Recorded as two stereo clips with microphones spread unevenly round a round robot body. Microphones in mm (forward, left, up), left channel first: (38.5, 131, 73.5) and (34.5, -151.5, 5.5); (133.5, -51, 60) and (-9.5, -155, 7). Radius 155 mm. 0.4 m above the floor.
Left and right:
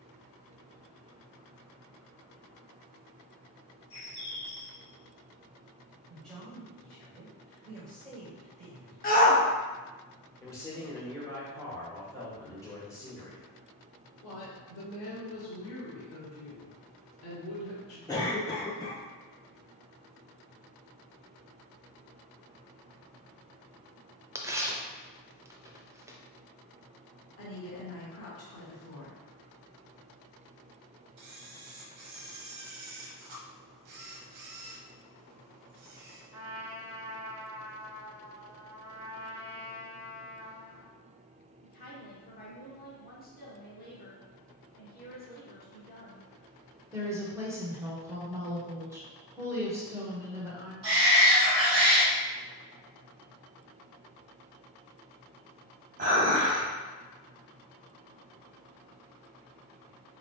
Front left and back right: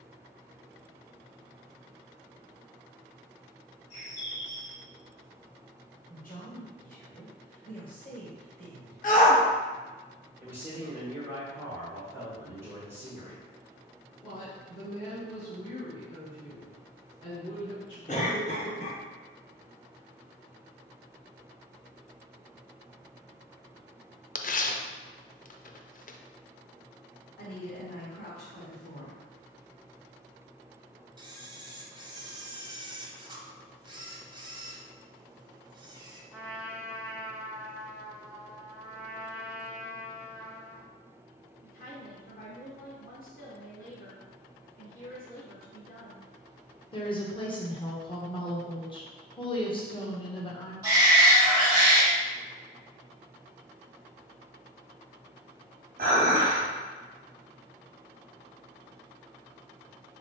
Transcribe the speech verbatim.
They were sitting in a nearby car while Feldman enjoyed the scenery. But the man was weary of you and would have chosen. There is a place in hell called Mala Gulch, wholly of stone and of an iron.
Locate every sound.
3.9 s a bird: 15° left, 1.8 m
6.1 s a man speaking: 10° right, 1.8 m
9.0 s a shout: 35° left, 0.9 m
10.4 s a man speaking: straight behind, 1.4 m
14.2 s a woman speaking: 110° left, 1.2 m
18.1 s a cough: straight ahead, 1.2 m
24.4 s tearing paper: 20° right, 0.5 m
27.4 s a woman speaking: 60° left, 1.4 m
31.2 s a camera shutter: 80° right, 0.8 m
36.3 s a trumpet: 55° right, 1.0 m
41.6 s a woman speaking: 35° left, 1.3 m
46.9 s a woman speaking: 35° right, 1.1 m
50.8 s a shout: 85° right, 1.8 m
56.0 s dishes clattering: 145° right, 1.4 m